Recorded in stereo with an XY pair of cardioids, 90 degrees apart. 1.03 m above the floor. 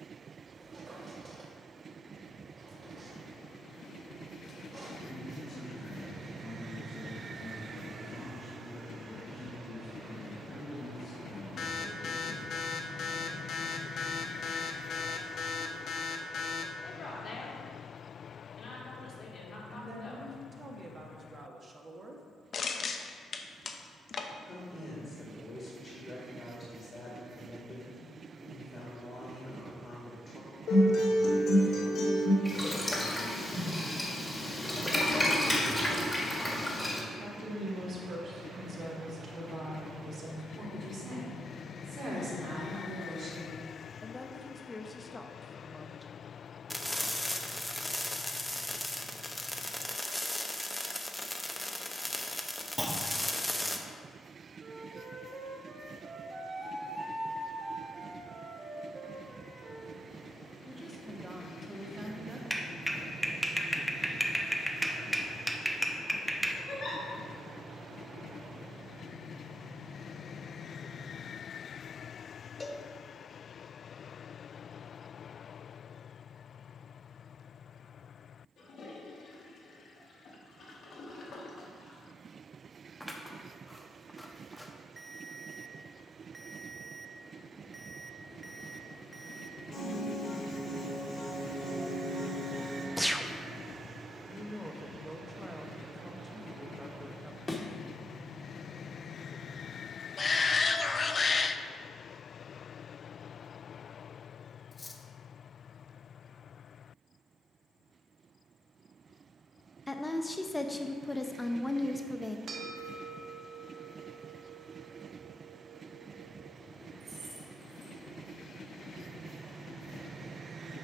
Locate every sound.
0.5 s a squeak: 40° right, 2 m
5.1 s a man speaking: 45° left, 1.7 m
11.6 s an alarm: 65° left, 0.9 m
16.8 s a woman speaking: 60° left, 2.5 m
19.7 s a woman speaking: 45° right, 1.3 m
22.5 s crushing: 50° left, 0.7 m
24.4 s a woman speaking: 35° left, 2.0 m
30.7 s a guitar: 70° left, 2.5 m
32.5 s boiling: 5° left, 1.7 m
37.1 s a woman speaking: 60° right, 2 m
40.5 s a woman speaking: 55° right, 2.5 m
44.0 s a woman speaking: 25° left, 0.7 m
46.7 s frying: 5° left, 0.8 m
52.8 s a clunk: 5° right, 0.9 m
54.6 s a flute: 45° right, 1.5 m
60.6 s a woman speaking: 30° right, 1.6 m
62.5 s a clap: 10° right, 0.7 m
66.7 s a giggle: 65° left, 3 m
72.6 s a cowbell: 25° left, 0.8 m
78.6 s a toilet flushing: 60° left, 1.3 m
83.0 s scissors: straight ahead, 0.9 m
85.0 s a ringtone: 25° right, 0.6 m
89.7 s a piano: 55° left, 2.5 m
93.0 s a gunshot: 5° right, 0.5 m
94.3 s a woman speaking: 15° right, 0.9 m
97.5 s a thud: 15° left, 1.1 m
100.2 s a shout: 35° left, 0.6 m
104.7 s cutlery clinking: 25° left, 0.7 m
109.9 s a woman speaking: 10° left, 0.6 m
112.5 s a bell: 70° right, 1.1 m
117.0 s keys jangling: 55° right, 3 m